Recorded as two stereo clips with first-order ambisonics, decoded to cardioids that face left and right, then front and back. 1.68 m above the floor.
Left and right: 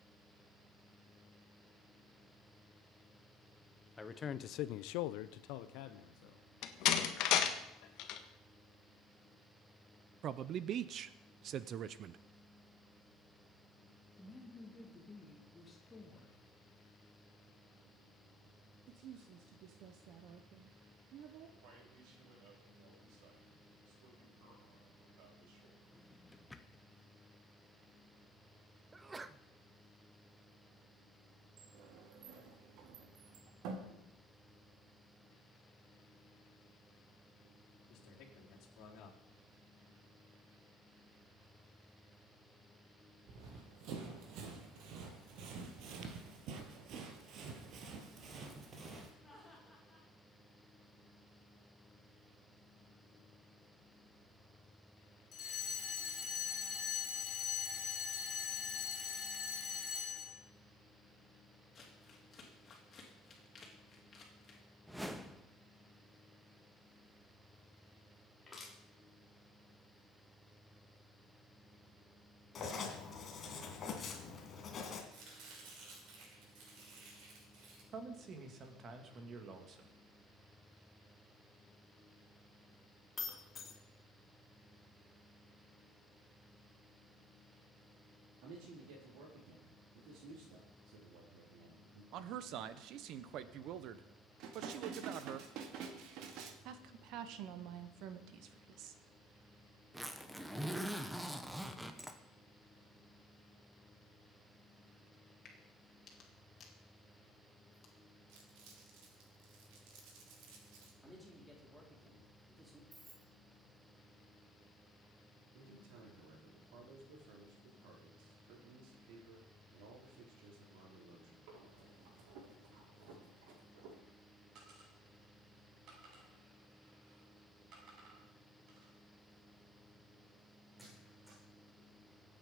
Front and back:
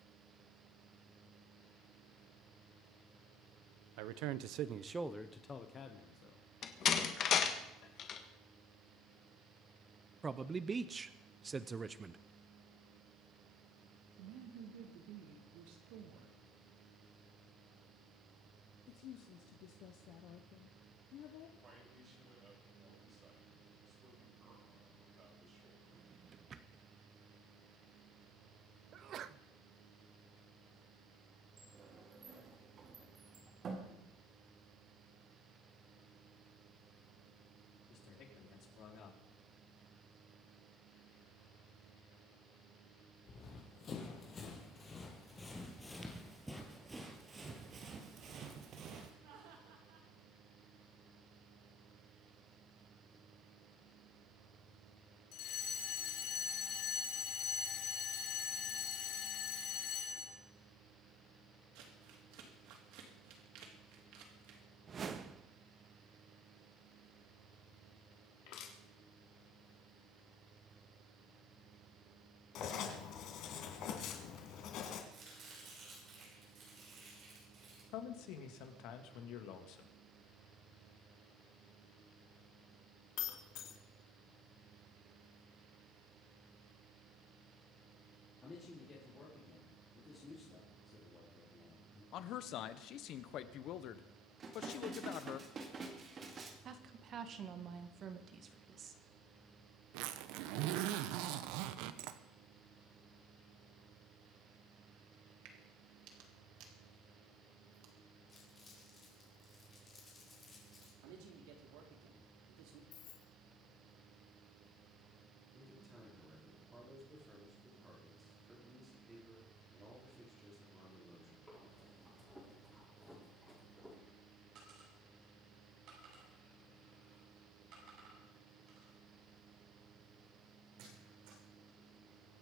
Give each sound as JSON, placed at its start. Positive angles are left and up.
{"t": 4.0, "sound": "a man speaking", "azimuth_deg": 170, "distance_m": 1.0}
{"t": 6.6, "sound": "a door slam", "azimuth_deg": 55, "distance_m": 1.6}
{"t": 10.2, "sound": "a man speaking", "azimuth_deg": -115, "distance_m": 0.5}
{"t": 14.2, "sound": "a woman speaking", "azimuth_deg": 175, "distance_m": 2.5}
{"t": 18.9, "sound": "a woman speaking", "azimuth_deg": -45, "distance_m": 1.1}
{"t": 21.6, "sound": "a man speaking", "azimuth_deg": -115, "distance_m": 7.0}
{"t": 25.9, "sound": "a drawer", "azimuth_deg": 175, "distance_m": 0.8}
{"t": 28.9, "sound": "a sneeze", "azimuth_deg": -155, "distance_m": 0.6}
{"t": 31.6, "sound": "a sliding door", "azimuth_deg": -120, "distance_m": 2.0}
{"t": 37.9, "sound": "a man speaking", "azimuth_deg": 45, "distance_m": 4.0}
{"t": 43.3, "sound": "running footsteps", "azimuth_deg": -55, "distance_m": 3.5}
{"t": 49.2, "sound": "laughter", "azimuth_deg": 180, "distance_m": 2.5}
{"t": 55.3, "sound": "a fire alarm", "azimuth_deg": 35, "distance_m": 4.0}
{"t": 61.8, "sound": "crumpling", "azimuth_deg": 160, "distance_m": 3.5}
{"t": 64.9, "sound": "a whoosh", "azimuth_deg": -170, "distance_m": 0.9}
{"t": 68.5, "sound": "crushing", "azimuth_deg": 10, "distance_m": 3.5}
{"t": 72.5, "sound": "writing", "azimuth_deg": 25, "distance_m": 2.5}
{"t": 75.1, "sound": "chopping", "azimuth_deg": -125, "distance_m": 6.0}
{"t": 77.9, "sound": "a man speaking", "azimuth_deg": -30, "distance_m": 2.0}
{"t": 83.2, "sound": "breaking glass", "azimuth_deg": 25, "distance_m": 2.5}
{"t": 88.4, "sound": "a man speaking", "azimuth_deg": -70, "distance_m": 4.5}
{"t": 92.1, "sound": "a man speaking", "azimuth_deg": -45, "distance_m": 1.1}
{"t": 94.4, "sound": "dishes clattering", "azimuth_deg": -115, "distance_m": 1.9}
{"t": 96.7, "sound": "a woman speaking", "azimuth_deg": -125, "distance_m": 1.4}
{"t": 99.9, "sound": "a zipper", "azimuth_deg": -175, "distance_m": 1.0}
{"t": 105.5, "sound": "a crack", "azimuth_deg": 155, "distance_m": 3.0}
{"t": 108.3, "sound": "crumpling", "azimuth_deg": -75, "distance_m": 6.0}
{"t": 111.0, "sound": "a man speaking", "azimuth_deg": -170, "distance_m": 4.0}
{"t": 112.9, "sound": "keys jangling", "azimuth_deg": -10, "distance_m": 2.5}
{"t": 115.5, "sound": "a man speaking", "azimuth_deg": -100, "distance_m": 5.0}
{"t": 121.5, "sound": "breathing", "azimuth_deg": -95, "distance_m": 5.5}
{"t": 124.5, "sound": "a dropped coin", "azimuth_deg": -135, "distance_m": 6.5}
{"t": 130.8, "sound": "a squeak", "azimuth_deg": -175, "distance_m": 9.5}